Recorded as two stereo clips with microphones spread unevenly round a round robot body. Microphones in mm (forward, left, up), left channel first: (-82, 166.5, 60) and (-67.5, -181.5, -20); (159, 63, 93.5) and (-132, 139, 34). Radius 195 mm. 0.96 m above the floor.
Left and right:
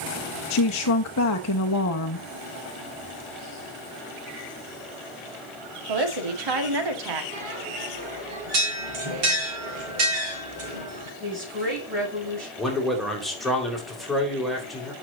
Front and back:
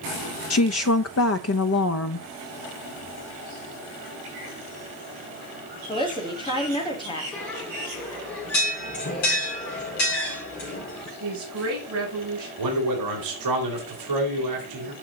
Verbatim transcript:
She shrunk back in alarm. Felicity tried another tack. These great revolutions. Wonder whether I'm strong enough to throw you after you.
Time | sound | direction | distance
0.5 | a woman speaking | 35° left | 0.7 m
5.9 | a woman speaking | 95° right | 2.0 m
7.3 | a bell | 60° right | 4.5 m
11.2 | a woman speaking | 145° right | 6.5 m
12.6 | a man speaking | 175° right | 3.5 m